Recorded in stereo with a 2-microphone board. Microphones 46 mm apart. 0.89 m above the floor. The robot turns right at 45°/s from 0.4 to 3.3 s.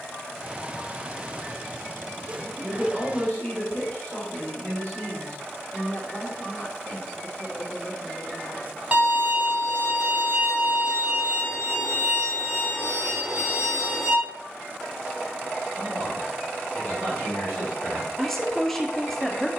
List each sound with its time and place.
2.6 s a man speaking: 5° left, 3.5 m; by 5.4 s 35° left, 3.5 m
5.7 s a woman speaking: 40° left (ahead or behind), 1.6 m
8.9 s a violin: 25° right (ahead or behind), 1.8 m
15.8 s a man speaking: 30° left (ahead or behind), 4.5 m
18.2 s a woman speaking: 10° left (ahead or behind), 1.9 m